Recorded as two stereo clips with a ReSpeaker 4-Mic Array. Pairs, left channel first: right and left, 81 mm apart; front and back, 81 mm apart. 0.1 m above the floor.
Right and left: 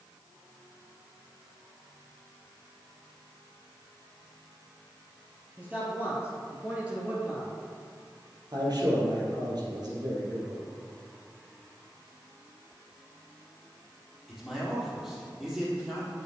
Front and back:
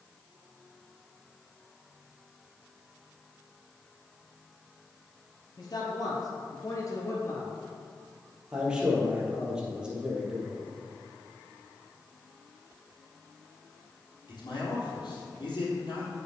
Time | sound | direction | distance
5.6 | a man speaking | 20° left | 2.5 m
8.5 | a man speaking | 105° left | 3 m
14.3 | a man speaking | 5° left | 3.5 m